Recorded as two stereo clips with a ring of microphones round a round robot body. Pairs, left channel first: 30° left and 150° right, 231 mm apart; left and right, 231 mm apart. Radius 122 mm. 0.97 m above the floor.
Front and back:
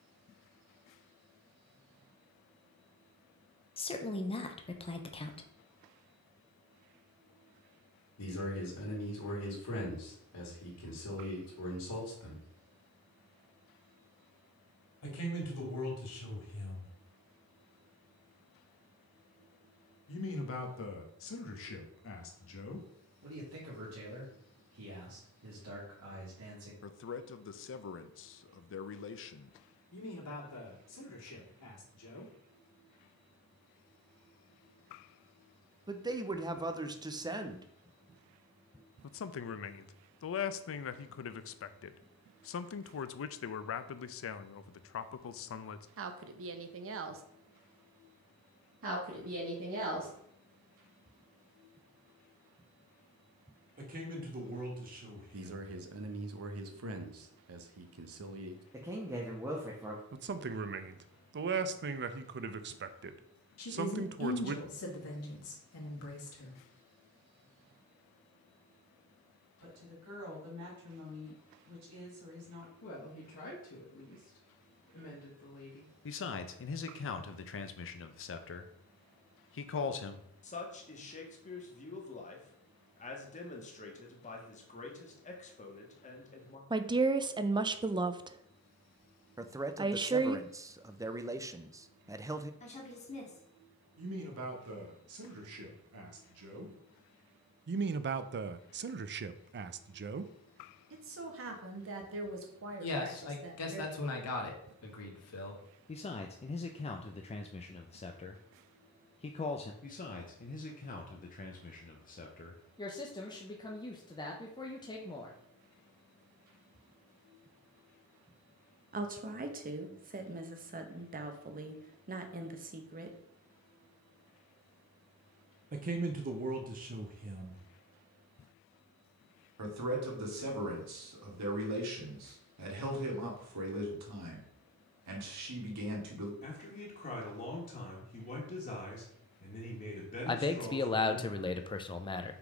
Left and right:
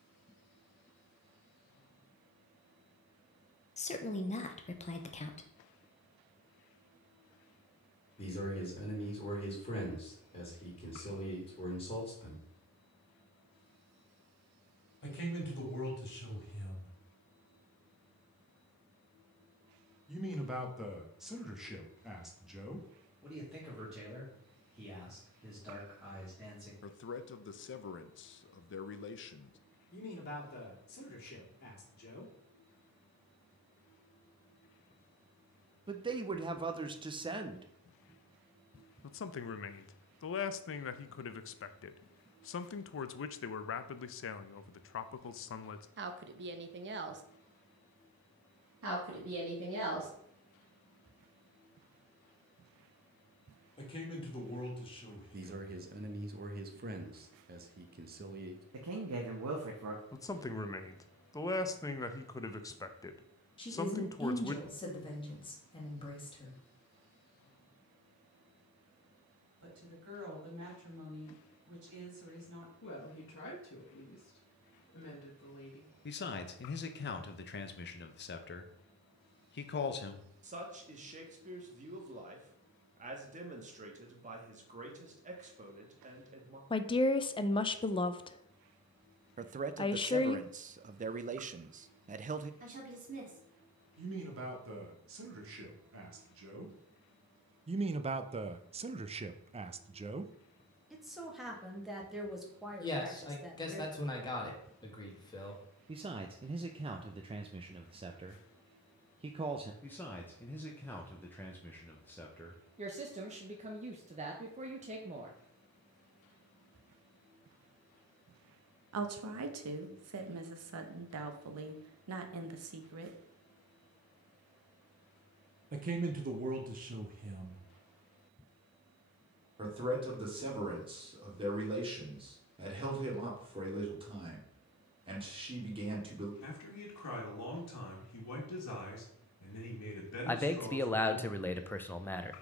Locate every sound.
3.8 s a woman speaking: 70° left, 0.9 m
8.2 s a man speaking: 25° left, 2.5 m
15.0 s a man speaking: 45° left, 3 m
20.1 s a man speaking: straight ahead, 1.3 m
23.2 s a man speaking: 175° right, 2 m
26.8 s a man speaking: 55° left, 0.6 m
29.9 s a man speaking: 45° left, 2.5 m
35.9 s a man speaking: 110° right, 0.7 m
39.0 s a man speaking: 60° left, 0.6 m
46.0 s a woman speaking: 125° right, 0.9 m
48.8 s a woman speaking: 120° right, 1.9 m
53.8 s a man speaking: 160° left, 2 m
55.3 s a man speaking: 135° right, 1.0 m
58.7 s a man speaking: 70° right, 1.1 m
60.1 s a man speaking: 165° left, 0.6 m
63.6 s a woman speaking: 25° left, 2 m
69.6 s a woman speaking: 130° right, 3.5 m
72.8 s a woman speaking: 55° left, 1.6 m
76.0 s a man speaking: 50° left, 0.8 m
80.4 s a man speaking: 30° right, 1.6 m
86.7 s a woman speaking: 150° left, 0.5 m
89.4 s a man speaking: 85° right, 0.5 m
92.6 s a woman speaking: 30° right, 2 m
94.0 s a man speaking: 125° right, 1.8 m
97.7 s a man speaking: 145° right, 0.5 m
100.9 s a woman speaking: straight behind, 1.6 m
102.8 s a man speaking: 20° left, 1.7 m
105.9 s a man speaking: 30° right, 0.5 m
109.8 s a man speaking: 15° left, 0.9 m
112.8 s a woman speaking: 35° right, 0.9 m
118.9 s a woman speaking: 95° right, 1.0 m
125.7 s a man speaking: 120° right, 0.7 m
129.6 s a man speaking: 160° right, 2 m
136.4 s a man speaking: 85° left, 1.5 m
140.3 s a man speaking: 25° left, 0.6 m